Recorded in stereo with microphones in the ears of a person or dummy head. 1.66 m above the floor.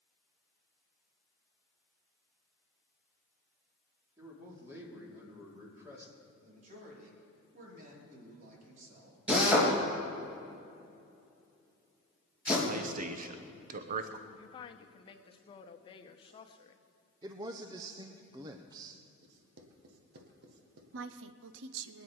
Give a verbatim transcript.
They were both laboring under a repressed. The majority were men who, like himself, PlayStation to earthquake. You find you can make this road obey your sorcery. It was a distinct glimpse. My fate will teach you this.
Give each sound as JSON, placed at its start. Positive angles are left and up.
{"t": 4.2, "sound": "a man speaking", "side_deg": -20, "distance_m": 3.0}
{"t": 6.4, "sound": "a man speaking", "side_deg": -50, "distance_m": 3.5}
{"t": 9.3, "sound": "a drill", "side_deg": -10, "distance_m": 3.0}
{"t": 12.7, "sound": "a man speaking", "side_deg": -40, "distance_m": 0.9}
{"t": 14.3, "sound": "a woman speaking", "side_deg": 35, "distance_m": 0.9}
{"t": 17.2, "sound": "a man speaking", "side_deg": -25, "distance_m": 0.6}
{"t": 19.2, "sound": "writing", "side_deg": -70, "distance_m": 1.5}
{"t": 20.9, "sound": "a woman speaking", "side_deg": -75, "distance_m": 0.7}